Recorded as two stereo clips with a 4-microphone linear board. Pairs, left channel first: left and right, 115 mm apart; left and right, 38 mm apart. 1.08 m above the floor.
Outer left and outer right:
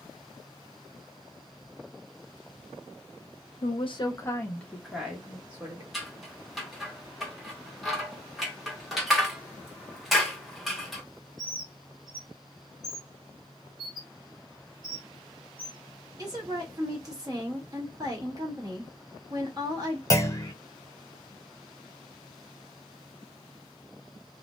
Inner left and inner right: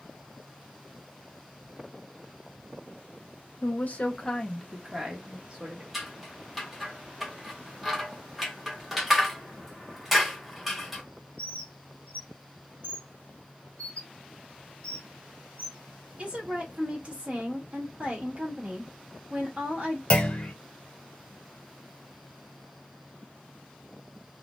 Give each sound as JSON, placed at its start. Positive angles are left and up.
{"t": 3.6, "sound": "a woman speaking", "side_deg": 60, "distance_m": 0.7}
{"t": 5.9, "sound": "scissors", "side_deg": 0, "distance_m": 0.8}
{"t": 11.4, "sound": "a bird", "side_deg": 35, "distance_m": 1.3}
{"t": 16.2, "sound": "a woman speaking", "side_deg": -35, "distance_m": 1.4}
{"t": 20.1, "sound": "a clunk", "side_deg": 30, "distance_m": 0.6}